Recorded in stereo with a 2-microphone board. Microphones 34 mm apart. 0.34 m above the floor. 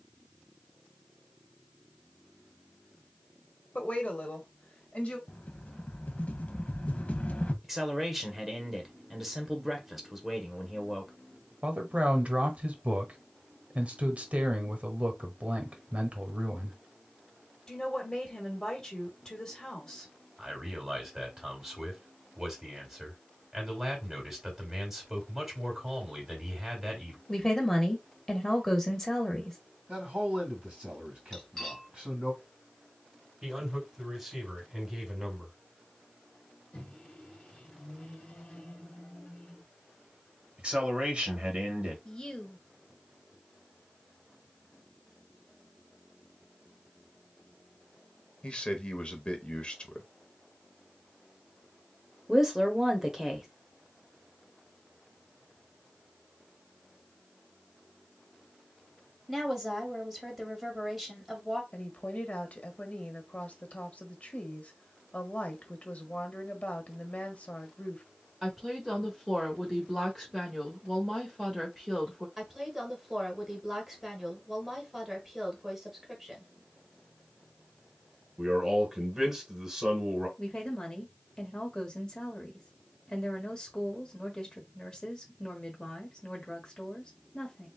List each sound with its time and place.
3.8 s a woman speaking: 40° left (ahead or behind), 1.4 m
5.3 s a rattle: 45° left (ahead or behind), 0.8 m
7.6 s a man speaking: 5° right (ahead or behind), 1.1 m
11.6 s a man speaking: 40° right (ahead or behind), 1.1 m
17.7 s a woman speaking: 15° left (ahead or behind), 1.8 m
20.4 s a man speaking: 10° right (ahead or behind), 2.5 m
27.3 s a woman speaking: 10° left (ahead or behind), 1.3 m
29.9 s a man speaking: 35° right (ahead or behind), 2.5 m
31.3 s cutlery clinking: 5° left (ahead or behind), 1.8 m
33.4 s a man speaking: 5° right (ahead or behind), 2.5 m
36.7 s a microwave: 35° left (ahead or behind), 1.4 m
40.6 s a man speaking: 30° right (ahead or behind), 2.0 m
42.0 s a woman speaking: 20° left (ahead or behind), 0.9 m
48.4 s a man speaking: 30° left (ahead or behind), 1.0 m
52.3 s a woman speaking: 10° right (ahead or behind), 0.8 m
59.3 s a woman speaking: 5° right (ahead or behind), 1.8 m
61.7 s a woman speaking: 45° left (ahead or behind), 1.1 m
68.4 s a woman speaking: 5° right (ahead or behind), 1.3 m
72.4 s a woman speaking: 5° right (ahead or behind), 1.5 m
78.4 s a man speaking: 10° right (ahead or behind), 1.5 m
80.4 s a woman speaking: 20° left (ahead or behind), 1.3 m